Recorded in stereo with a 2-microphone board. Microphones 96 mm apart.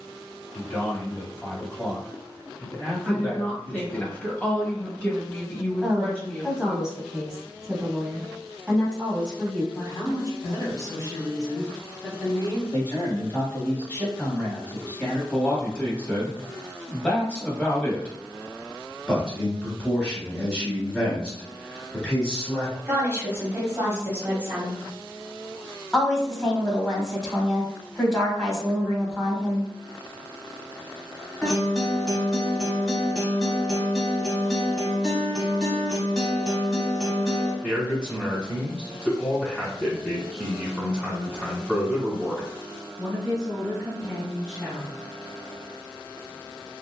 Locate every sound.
0.5 s a man speaking: 20° left (ahead or behind), 1.5 m
3.0 s a woman speaking: 15° left (ahead or behind), 1.0 m
5.8 s a woman speaking: 10° right (ahead or behind), 1.0 m
9.8 s a woman speaking: 35° left (ahead or behind), 1.4 m
12.7 s a man speaking: 20° left (ahead or behind), 1.0 m
15.3 s a man speaking: 15° left (ahead or behind), 0.9 m
19.1 s a man speaking: centre (ahead or behind), 1.2 m
22.9 s a woman speaking: 25° right (ahead or behind), 1.5 m
25.9 s a woman speaking: 5° left (ahead or behind), 1.1 m
31.4 s a guitar: 5° left (ahead or behind), 1.1 m
37.6 s a man speaking: 10° left (ahead or behind), 1.2 m
43.0 s a woman speaking: 5° left (ahead or behind), 1.5 m